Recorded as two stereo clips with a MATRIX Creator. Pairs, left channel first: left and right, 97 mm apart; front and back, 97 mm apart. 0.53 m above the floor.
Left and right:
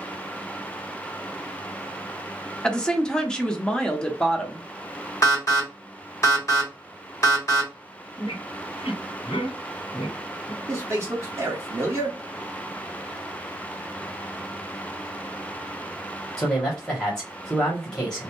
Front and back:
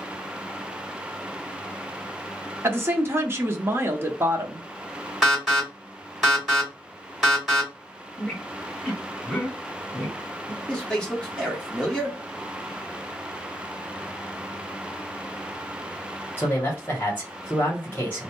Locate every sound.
2.6 s a woman speaking: 160° left, 0.7 m
5.2 s an alarm: 95° left, 2 m
8.2 s a squeak: 80° left, 1.4 m
10.7 s a man speaking: 75° right, 1.3 m
16.4 s a man speaking: 20° left, 1.2 m